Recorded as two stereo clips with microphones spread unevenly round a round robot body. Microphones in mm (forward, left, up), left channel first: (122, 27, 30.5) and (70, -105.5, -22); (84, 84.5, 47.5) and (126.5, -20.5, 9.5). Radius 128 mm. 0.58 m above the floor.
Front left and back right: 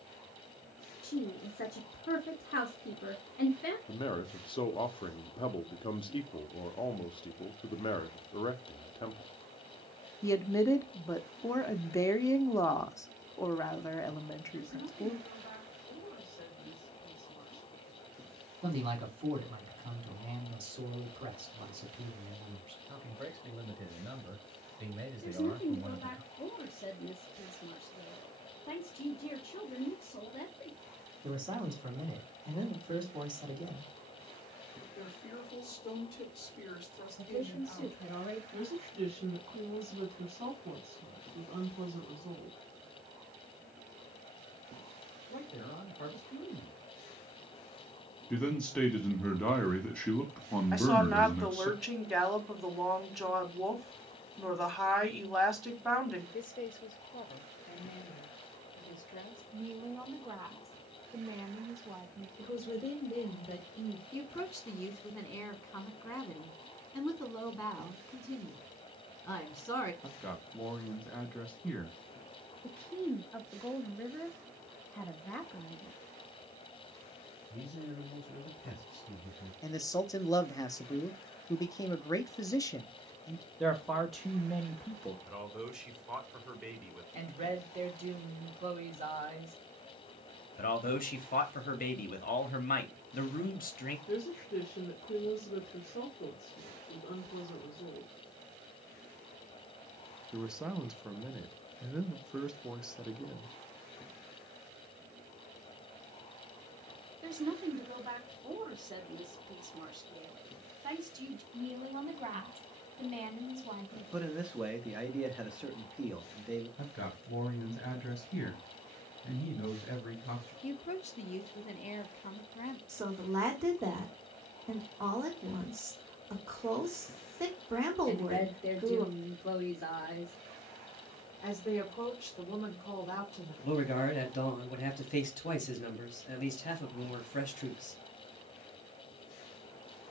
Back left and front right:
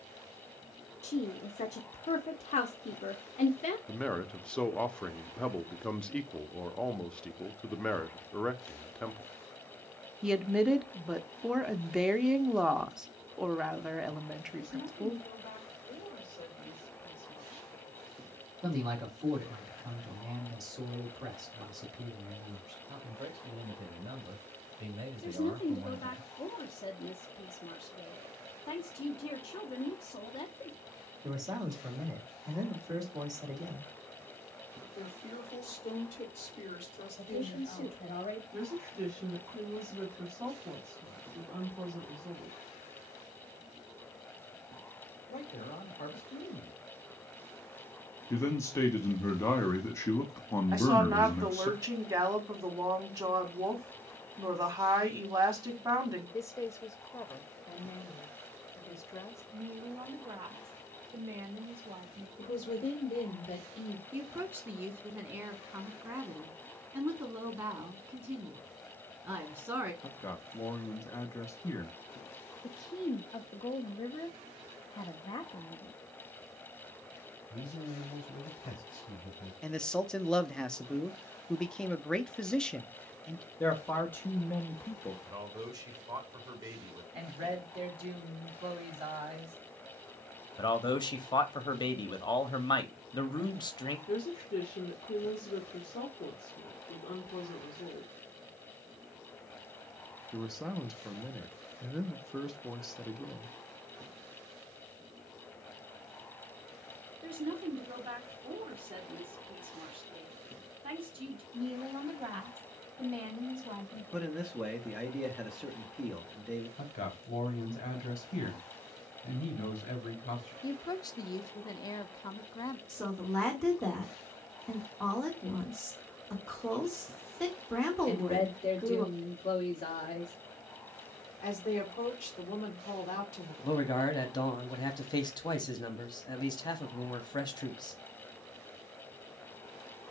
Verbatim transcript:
She is such a perfect housekeeper. In fact, the merit of so offering a pebble becomes equal, or almost equal, to the merit of erecting a temple. He admitted but four unvarying laws, or rather elementary principles. Something like a fort might come to man when sorely pressed by superior numbers. Falcon breaks the limited number, being made as There's they are. There's nothing to go back for, said Miss Miss Marshall. Thanks to you, dear children, we've sold everything. There was silence for a minute, and then the first voice said again. Their fearful stone-tipped spears thrust in and out. There's a tradition that Queen Elizabeth herself once started, with unpleasant result. Right there on Harp's Green. She then stated in her diary that she looked upon I Bernard saw not the lurching gallop of the long-jawed wolf, nor the high, elastic bounding. His face was clever and manly, but his dress, kneeling on the grass, the man and his wife, it was within then but he. He approached the youth with an air of comic gravity, and with a low bow, continued. I am sorry. I've got Florian's address here. The king of the Golden River had a wrapper made. These animals were the pests you would meet. And the Sultan loved Hassebu, who became a great physician. And there are far too many people. And although she fought for her baby with and read their doom in Chloe's eyes. But although she fought for her baby with all her might, the rude strength. There's a tradition that Queen Elizabeth herself once started, with unpleasant result. There was silence for a minute, and then the first voice said again. There's nothing to go back for, said Miss Miss Marshall. Thanks to you kneeling on the grass, the man and his wife. Put in this way, the idea had a certain appeal, and David. I've got Florian's address here, and he knows every costume. He approached the youth with an air of comic gravity. So the lad did that, and all at once, a close, thick bramblewood grew in Chloe's eyes. As they approached, the woman called out to him. Beauregard at dawn would have to face twice his numbers. At least half of whom were fresh troops.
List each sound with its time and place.
1.0 s a woman speaking: 100° left, 0.8 m
3.9 s a man speaking: 5° left, 0.6 m
10.2 s a woman speaking: 20° right, 0.7 m
14.5 s a woman speaking: 140° left, 3 m
18.6 s a man speaking: 95° right, 1.7 m
22.9 s a man speaking: 65° right, 3 m
25.2 s a woman speaking: 120° left, 0.8 m
31.2 s a man speaking: 90° right, 1.9 m
35.0 s a woman speaking: 150° left, 2 m
37.2 s a woman speaking: 125° left, 2.5 m
38.5 s a woman speaking: 110° right, 1.4 m
45.3 s a man speaking: 130° left, 1.7 m
48.3 s a man speaking: 170° right, 0.6 m
50.7 s a woman speaking: 35° right, 1.8 m
56.3 s a woman speaking: 40° left, 0.9 m
59.5 s a woman speaking: 55° right, 1.8 m
62.4 s a woman speaking: 140° left, 1.8 m
64.1 s a woman speaking: 25° right, 1.6 m
70.0 s a man speaking: 170° right, 0.6 m
72.6 s a woman speaking: 175° left, 0.7 m
77.5 s a man speaking: 165° left, 1.6 m
79.6 s a man speaking: 15° right, 0.6 m
83.6 s a man speaking: 150° right, 0.6 m
85.3 s a man speaking: 45° right, 1.4 m
87.1 s a woman speaking: 90° right, 1.8 m
90.6 s a man speaking: 55° left, 0.9 m
94.1 s a woman speaking: 115° left, 1.0 m
100.3 s a man speaking: 100° right, 0.6 m
107.2 s a woman speaking: 65° right, 1.6 m
111.5 s a woman speaking: 95° right, 1.6 m
114.1 s a man speaking: 100° right, 0.9 m
116.8 s a man speaking: 115° left, 2.0 m
120.6 s a woman speaking: 50° left, 0.6 m
122.9 s a woman speaking: 140° right, 1.1 m
128.1 s a woman speaking: 155° left, 1.4 m
131.4 s a woman speaking: 140° left, 1.9 m
133.6 s a man speaking: 55° left, 1.2 m